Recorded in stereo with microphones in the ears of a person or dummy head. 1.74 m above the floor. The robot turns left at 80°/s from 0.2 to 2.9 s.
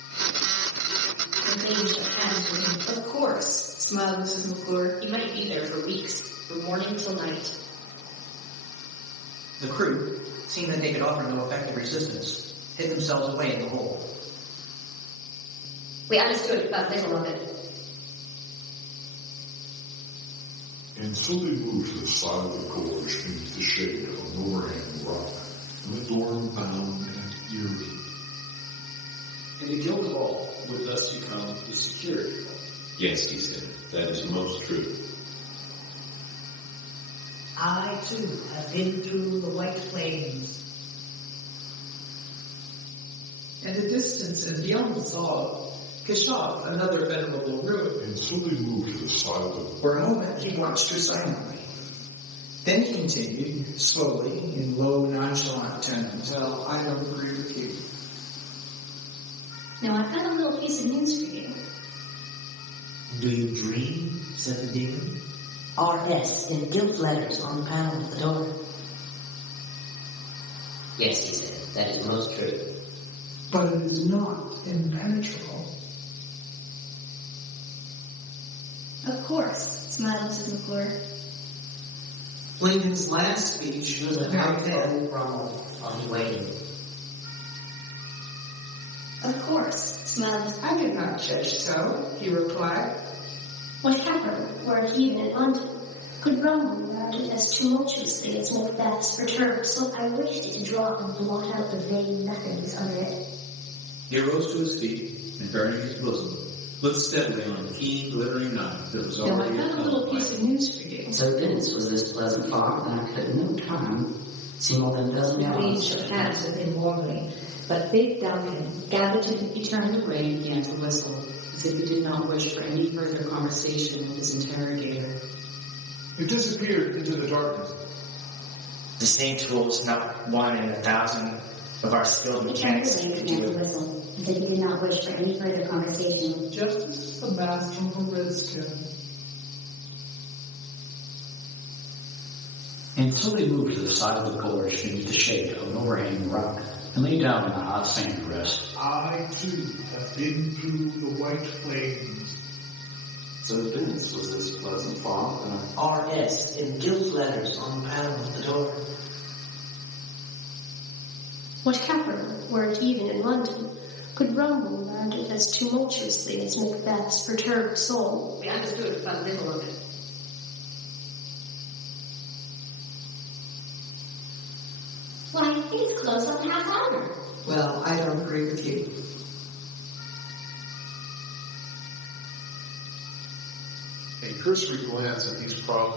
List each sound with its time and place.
1.4 s a woman speaking: 40° right, 1.3 m; by 2.8 s 145° right, 1.3 m
2.9 s a woman speaking: 40° left (ahead or behind), 0.8 m
5.0 s a woman speaking: 30° right (ahead or behind), 1.3 m
9.6 s a man speaking: 55° right (ahead or behind), 0.6 m
16.1 s a woman speaking: 5° left (ahead or behind), 1.8 m
20.9 s a man speaking: 15° left (ahead or behind), 1.4 m
26.1 s a man speaking: 55° right (ahead or behind), 0.6 m
29.6 s a man speaking: 65° right (ahead or behind), 1.4 m
33.0 s a man speaking: 65° left (ahead or behind), 1.1 m
37.6 s a man speaking: 55° left (ahead or behind), 1.1 m
43.6 s a woman speaking: 65° right (ahead or behind), 0.6 m
48.0 s a man speaking: 25° left (ahead or behind), 1.5 m
49.8 s a man speaking: 55° left (ahead or behind), 1.3 m
56.3 s a woman speaking: 60° left (ahead or behind), 0.5 m
59.8 s a woman speaking: 20° right (ahead or behind), 1.2 m
63.1 s a man speaking: 45° right (ahead or behind), 0.6 m
65.8 s a woman speaking: 25° left (ahead or behind), 0.6 m
71.0 s a man speaking: 50° left (ahead or behind), 1.0 m
73.5 s a woman speaking: 40° left (ahead or behind), 0.8 m
79.0 s a woman speaking: 10° left (ahead or behind), 2.0 m
82.6 s a man speaking: 50° right (ahead or behind), 1.4 m
84.0 s a man speaking: 5° left (ahead or behind), 1.7 m
89.2 s a woman speaking: 35° left (ahead or behind), 0.7 m
90.6 s a woman speaking: 10° left (ahead or behind), 1.8 m
93.8 s a woman speaking: 70° left (ahead or behind), 1.0 m
99.9 s a woman speaking: 60° right (ahead or behind), 1.0 m
104.1 s a man speaking: 65° right (ahead or behind), 1.4 m
109.2 s a woman speaking: 45° right (ahead or behind), 1.1 m
111.1 s a man speaking: 55° right (ahead or behind), 1.7 m
115.4 s a woman speaking: 35° right (ahead or behind), 0.5 m
119.5 s a woman speaking: 65° right (ahead or behind), 0.6 m
126.2 s a man speaking: 30° right (ahead or behind), 0.7 m
129.0 s a man speaking: 60° right (ahead or behind), 0.7 m
132.5 s a woman speaking: 15° right (ahead or behind), 1.1 m
136.5 s a woman speaking: centre (ahead or behind), 1.8 m
143.0 s a man speaking: 5° left (ahead or behind), 1.9 m
148.8 s a man speaking: 45° right (ahead or behind), 1.1 m
153.4 s a man speaking: 15° right (ahead or behind), 1.0 m
155.8 s a woman speaking: centre (ahead or behind), 1.4 m
161.7 s a woman speaking: 65° left (ahead or behind), 0.6 m
168.4 s a woman speaking: 10° right (ahead or behind), 1.2 m
175.3 s a woman speaking: 50° right (ahead or behind), 1.4 m
177.5 s a woman speaking: 60° left (ahead or behind), 1.1 m
184.2 s a man speaking: 45° right (ahead or behind), 0.5 m